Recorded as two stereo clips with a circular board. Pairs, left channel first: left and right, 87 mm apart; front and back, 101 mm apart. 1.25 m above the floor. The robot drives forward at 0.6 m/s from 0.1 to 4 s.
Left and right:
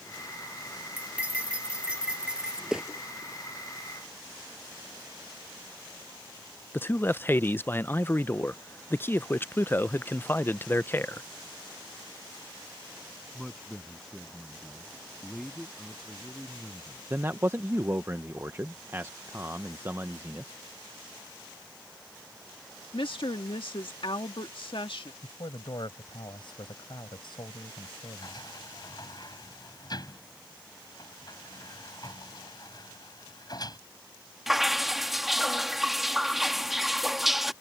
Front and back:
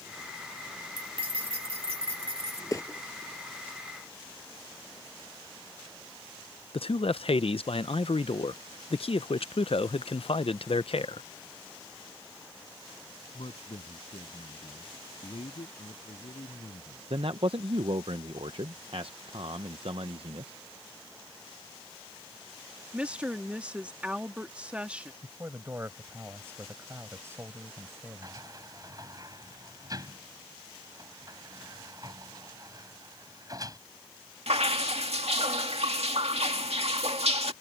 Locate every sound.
1.0 s cutlery clinking: 160° right; by 2.6 s 170° right
2.7 s footsteps: 15° right
6.7 s a man speaking: 25° left
13.3 s a man speaking: straight ahead
17.1 s a man speaking: 150° right
22.9 s a woman speaking: 105° left
25.2 s a man speaking: 115° left
28.2 s a sliding door: 130° left
34.5 s dripping: straight behind